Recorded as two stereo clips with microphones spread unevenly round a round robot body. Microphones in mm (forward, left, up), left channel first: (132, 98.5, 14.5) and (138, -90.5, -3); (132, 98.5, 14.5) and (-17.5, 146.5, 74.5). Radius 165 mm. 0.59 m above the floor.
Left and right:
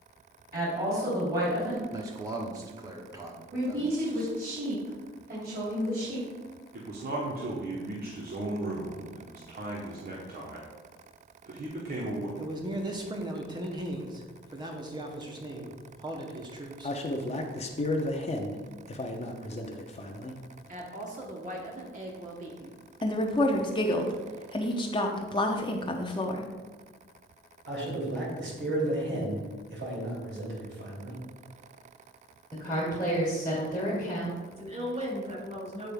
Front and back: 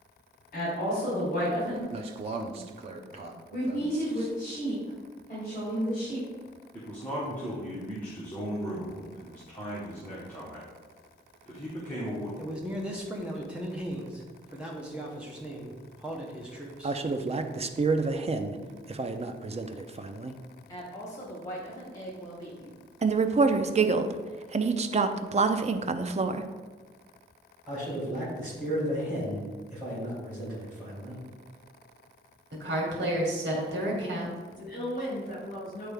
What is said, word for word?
And also the white oven. Nice gloves to clear it top. Repeated with sheep and showing the sheep. It was not until he had reached his own room and was tying his necktie that he became aware. It was near this spring that Lieutenant Haynes, for that was the officer's name, halted his troops. I should have lacked the spirit of a hen if I had not presented it finally. And also the white of an egg well beaten. And the reporters giggled, and each dropped a blot of ink on the floor. I should have lacked the spirit of a hen if I had not presented it finally. The card players set up their account. It's an ill wind that blows no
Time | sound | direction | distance
0.5 | a woman speaking | 55° right | 3 m
1.9 | a man speaking | 135° right | 0.7 m
3.5 | a woman speaking | 55° right | 3 m
6.7 | a man speaking | 80° right | 1.0 m
12.4 | a man speaking | 75° right | 0.7 m
16.8 | a man speaking | 105° left | 0.6 m
20.7 | a woman speaking | 60° right | 1.0 m
23.0 | a woman speaking | 120° left | 0.6 m
27.7 | a man speaking | 95° right | 3 m
32.5 | a woman speaking | 170° left | 2 m
34.5 | a woman speaking | 35° right | 3.5 m